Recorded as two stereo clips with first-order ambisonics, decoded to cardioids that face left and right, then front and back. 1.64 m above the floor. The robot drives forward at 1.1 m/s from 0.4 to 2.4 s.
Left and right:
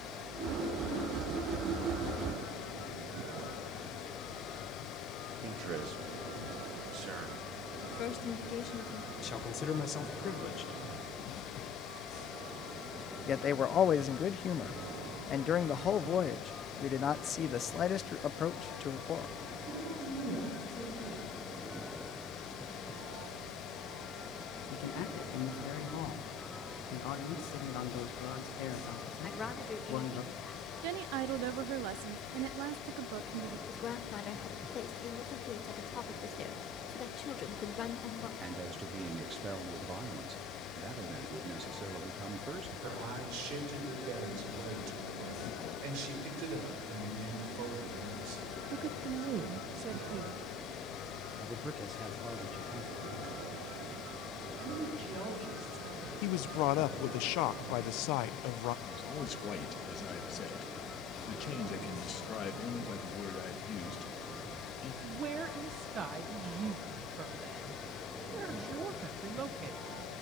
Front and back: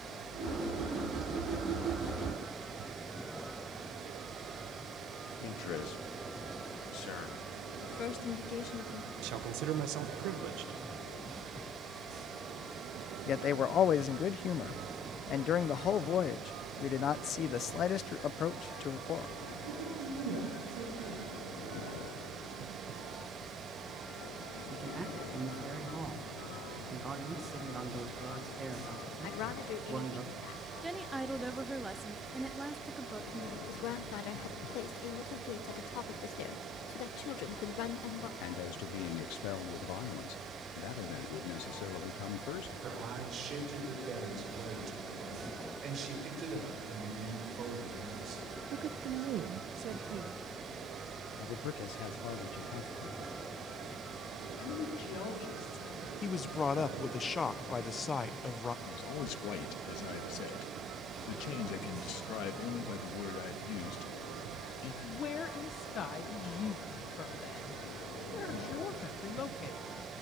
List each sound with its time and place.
5.4 s a man speaking: 40° right, 2 m
7.8 s a woman speaking: 45° left, 2 m
9.2 s a man speaking: 150° left, 1.4 m
13.3 s a man speaking: 45° left, 0.5 m
19.6 s a woman speaking: 155° right, 9.5 m
24.7 s a man speaking: 110° left, 1.9 m
29.2 s a woman speaking: 15° left, 2 m
30.8 s a woman speaking: 100° right, 0.7 m
33.7 s a woman speaking: 35° left, 1.3 m
38.4 s a man speaking: 20° right, 0.9 m
42.8 s a man speaking: 120° right, 6 m
48.7 s a woman speaking: 140° right, 0.9 m
51.4 s a man speaking: 5° right, 1.0 m
54.6 s a woman speaking: 35° right, 4.5 m
56.2 s a man speaking: 75° left, 0.9 m
58.9 s a man speaking: 35° left, 1.9 m
65.0 s a woman speaking: 40° right, 0.7 m